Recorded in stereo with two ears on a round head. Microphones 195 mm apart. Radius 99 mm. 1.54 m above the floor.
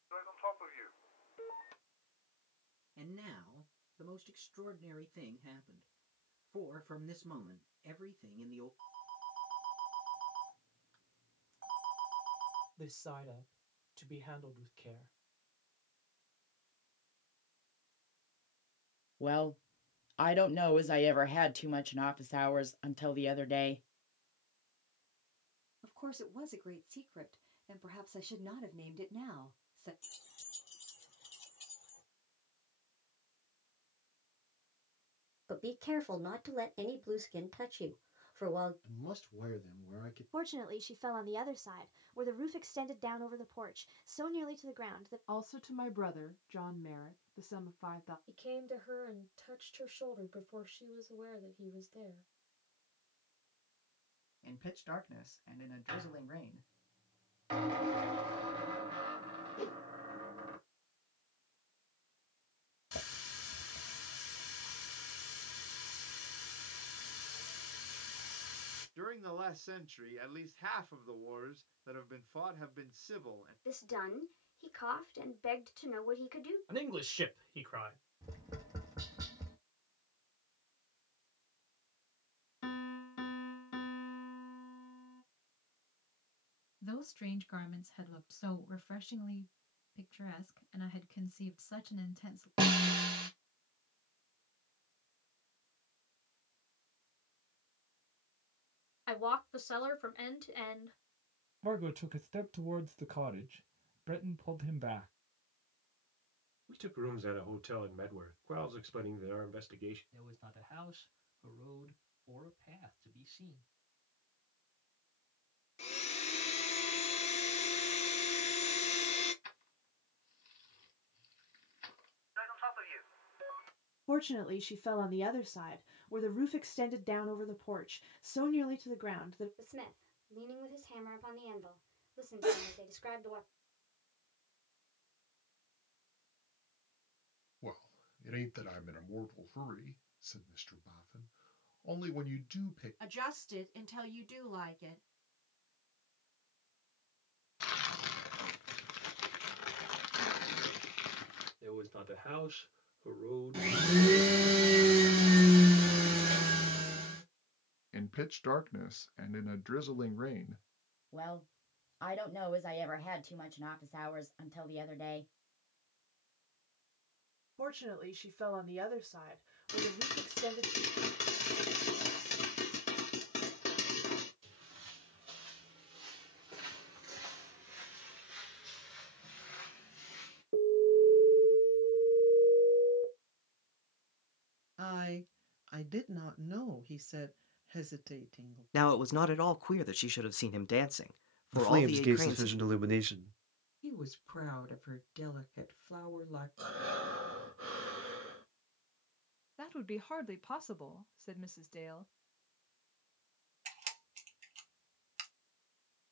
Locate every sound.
0.1 s a man speaking: 30° left (ahead or behind), 0.7 m
3.0 s a man speaking: 65° right (ahead or behind), 1.9 m
8.8 s a phone ringing: 55° right (ahead or behind), 1.8 m
12.8 s a woman speaking: 20° right (ahead or behind), 1.5 m
19.2 s a woman speaking: 35° left (ahead or behind), 0.6 m
25.8 s a woman speaking: 20° right (ahead or behind), 1.3 m
30.0 s keys jangling: 30° left (ahead or behind), 1.6 m
35.5 s a woman speaking: 15° right (ahead or behind), 1.3 m
38.8 s a man speaking: 50° left (ahead or behind), 1.0 m
40.3 s a woman speaking: 20° right (ahead or behind), 0.6 m
45.3 s a woman speaking: 80° left, 0.7 m
48.3 s a woman speaking: 30° right (ahead or behind), 1.9 m
54.4 s a man speaking: 50° left (ahead or behind), 1.7 m
55.9 s a squeak: 20° right (ahead or behind), 1.7 m
59.6 s a whoosh: 30° left (ahead or behind), 0.6 m
62.9 s a running tap: 65° left (ahead or behind), 1.9 m
69.0 s a man speaking: 60° right (ahead or behind), 0.8 m
73.7 s a woman speaking: 85° left, 1.7 m
76.7 s a man speaking: 20° right (ahead or behind), 1.5 m
78.2 s tapping: 15° right (ahead or behind), 1.1 m
82.6 s a piano: 75° left (ahead or behind), 1.1 m
86.8 s a woman speaking: 65° left (ahead or behind), 1.3 m
92.6 s a snare drum: 20° right (ahead or behind), 1.8 m
99.1 s a woman speaking: 80° left, 1.5 m
101.6 s a man speaking: 35° right (ahead or behind), 0.7 m
106.7 s a man speaking: 60° right (ahead or behind), 1.1 m
110.1 s a man speaking: 35° right (ahead or behind), 2.5 m
115.8 s a blender: 30° left (ahead or behind), 0.6 m
119.4 s keys jangling: 35° left (ahead or behind), 1.8 m
122.4 s a man speaking: 65° right (ahead or behind), 1.9 m
124.1 s a woman speaking: 25° left (ahead or behind), 0.7 m
129.6 s a woman speaking: 40° right (ahead or behind), 2.5 m
132.4 s a sneeze: 45° right (ahead or behind), 2.0 m
137.6 s a man speaking: 40° left (ahead or behind), 1.1 m
143.0 s a woman speaking: 70° right (ahead or behind), 1.7 m
147.6 s tearing paper: 80° left, 0.6 m
151.6 s a man speaking: 35° right (ahead or behind), 2.0 m
153.5 s a blender: 25° right (ahead or behind), 1.5 m
157.9 s a man speaking: 55° left (ahead or behind), 0.7 m
161.1 s a woman speaking: 15° left (ahead or behind), 0.8 m
167.6 s a woman speaking: 70° right (ahead or behind), 2.5 m
169.7 s a pop: 35° left (ahead or behind), 1.3 m
174.4 s footsteps: 25° right (ahead or behind), 3 m; by 180.4 s 15° left (ahead or behind), 1.9 m
180.5 s an alarm: 45° right (ahead or behind), 2 m
184.8 s a woman speaking: 35° right (ahead or behind), 0.8 m
188.7 s a man speaking: 65° left (ahead or behind), 0.5 m
191.5 s a man speaking: 65° right (ahead or behind), 0.7 m
193.8 s a woman speaking: 80° left, 1.5 m
196.6 s breathing: 60° right (ahead or behind), 1.5 m
199.6 s a woman speaking: 5° left (ahead or behind), 0.6 m
203.7 s a camera shutter: 30° right (ahead or behind), 0.9 m